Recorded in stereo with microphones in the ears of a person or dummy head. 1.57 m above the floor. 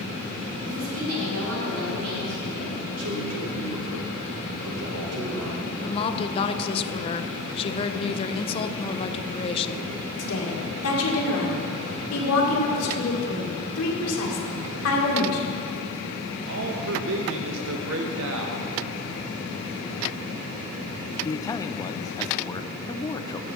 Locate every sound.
0.7 s a woman speaking: 85° right, 2 m
3.0 s a man speaking: 85° right, 2 m
5.8 s a woman speaking: 30° left (ahead or behind), 0.7 m
10.2 s a woman speaking: 85° left, 2 m
16.5 s a man speaking: 65° right (ahead or behind), 0.7 m
21.2 s a man speaking: 10° left (ahead or behind), 0.5 m